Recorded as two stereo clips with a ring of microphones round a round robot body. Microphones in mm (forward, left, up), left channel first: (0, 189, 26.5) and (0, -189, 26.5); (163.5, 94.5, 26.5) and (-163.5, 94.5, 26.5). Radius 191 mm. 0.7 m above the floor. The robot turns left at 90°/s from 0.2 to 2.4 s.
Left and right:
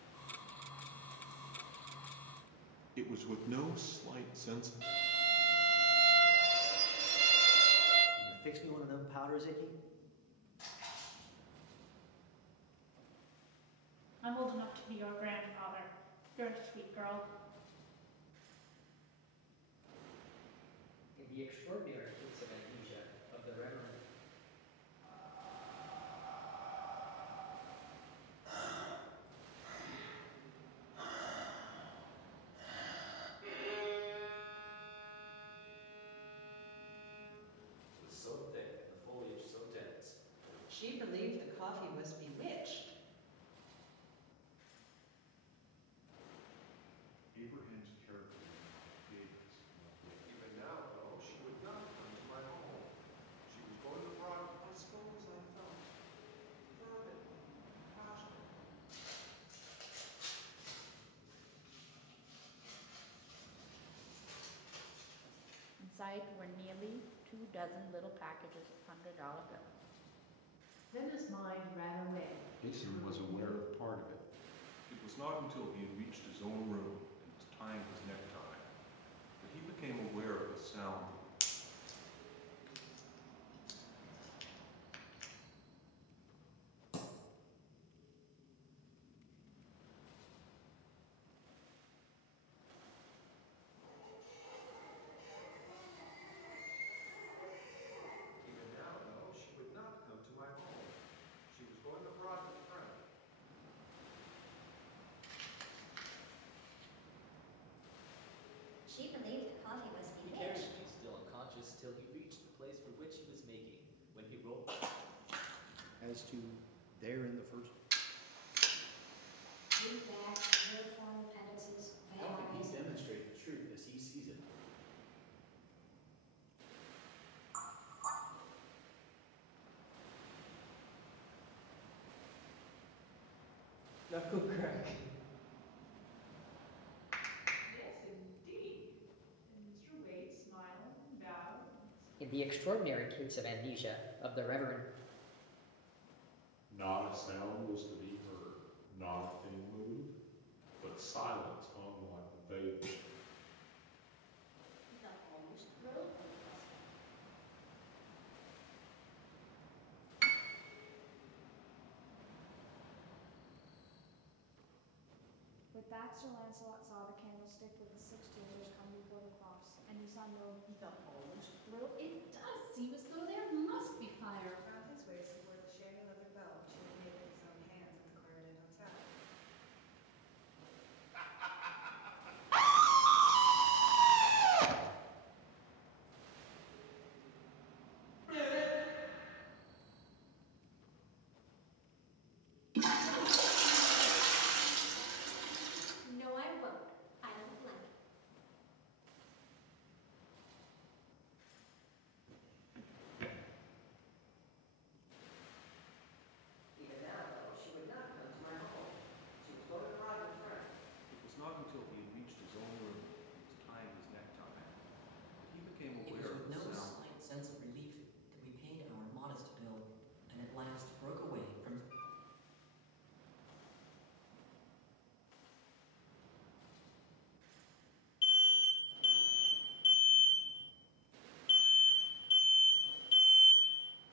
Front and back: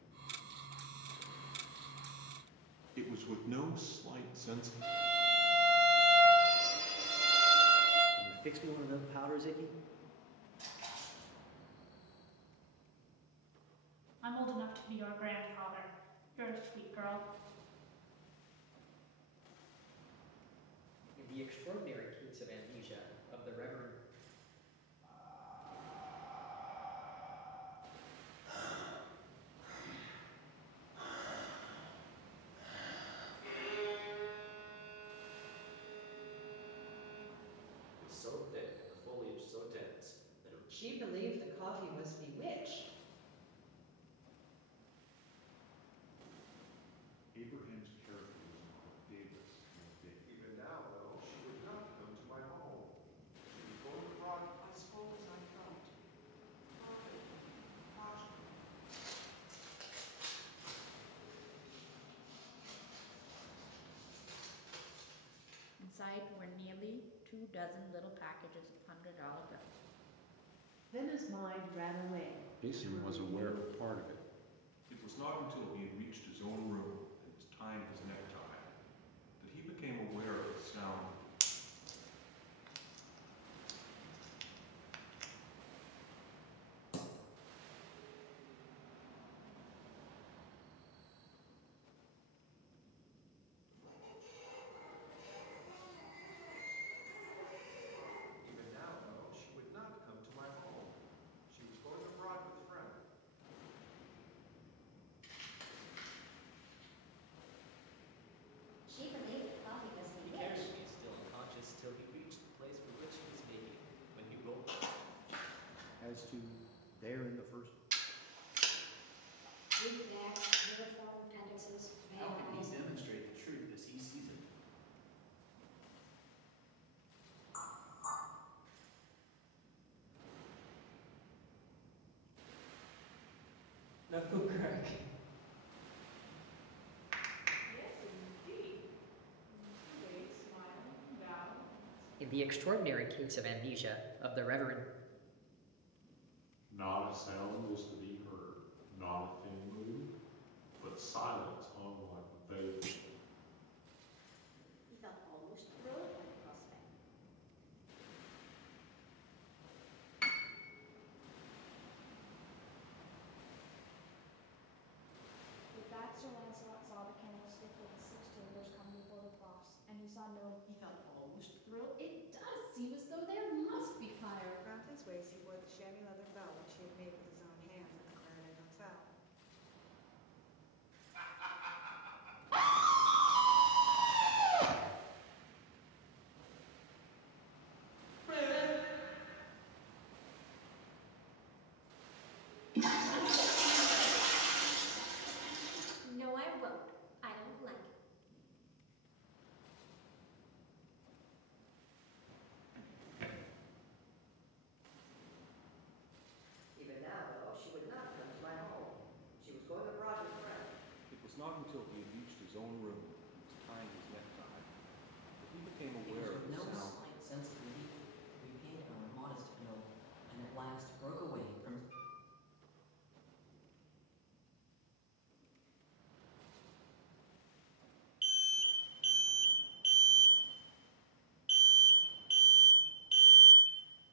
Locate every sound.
3.0 s a man speaking: 135° right, 0.7 m
4.8 s a violin: 100° right, 1.1 m
8.2 s a man speaking: 115° left, 1.0 m
10.6 s a splash: 115° left, 3.5 m
14.2 s a woman speaking: 160° right, 1.9 m
21.2 s a man speaking: 90° left, 1.4 m
25.0 s breathing: 90° right, 0.9 m
28.4 s a gasp: 130° right, 2.5 m
33.4 s a violin: 25° right, 1.9 m
38.0 s a man speaking: 120° left, 2 m
40.7 s a woman speaking: 105° right, 2.5 m
47.3 s a man speaking: 65° left, 1.1 m
50.2 s a man speaking: 115° right, 2.5 m
54.6 s a woman speaking: 25° right, 3 m
58.9 s footsteps: 85° left, 2 m; by 65.7 s 105° left, 8 m
65.8 s a woman speaking: 5° right, 0.6 m
70.9 s a woman speaking: 115° left, 1.2 m
72.6 s a man speaking: 130° left, 1.0 m
74.9 s a man speaking: straight ahead, 1.3 m
81.4 s a pop: 150° left, 0.9 m
86.9 s a dropped coin: 45° left, 2 m
93.7 s a squeak: 55° left, 3.5 m
98.4 s a man speaking: 140° left, 2.5 m
105.2 s crumpling: 60° right, 1.3 m
108.9 s a woman speaking: 105° right, 2.5 m
110.2 s a man speaking: 165° right, 1.3 m
114.7 s footsteps: 10° left, 0.8 m; by 115.9 s 85° right, 1.3 m
116.0 s a man speaking: 70° right, 0.5 m
117.9 s scissors: 130° right, 0.6 m
119.8 s a woman speaking: 60° left, 3.5 m
122.2 s a man speaking: 165° right, 1.9 m
127.5 s knocking: 50° right, 1.9 m
134.1 s a crack: 175° left, 1.6 m
137.7 s a woman speaking: 70° left, 3 m
142.2 s a man speaking: 160° left, 0.7 m
146.7 s a man speaking: 20° left, 3 m
152.8 s a clunk: 175° left, 0.5 m
154.9 s a woman speaking: 100° left, 2.5 m
160.2 s a piano: 85° right, 0.6 m
165.7 s a woman speaking: 85° right, 0.7 m
170.7 s a woman speaking: 10° right, 1.4 m
172.0 s a woman speaking: 130° right, 1.2 m
174.6 s a woman speaking: 90° left, 2 m
181.1 s laughter: 110° right, 3 m
182.5 s a scream: 110° right, 0.7 m
188.3 s singing: 75° left, 2.5 m
192.8 s a toilet flushing: 120° right, 1.0 m
196.0 s a woman speaking: 135° left, 2 m
202.3 s a drawer: 145° right, 0.9 m
206.8 s a man speaking: 130° left, 2 m
211.1 s a man speaking: 110° left, 0.7 m
216.1 s a man speaking: 80° right, 2.5 m
221.9 s a flute: 70° left, 0.9 m
228.2 s an alarm: 95° left, 1.1 m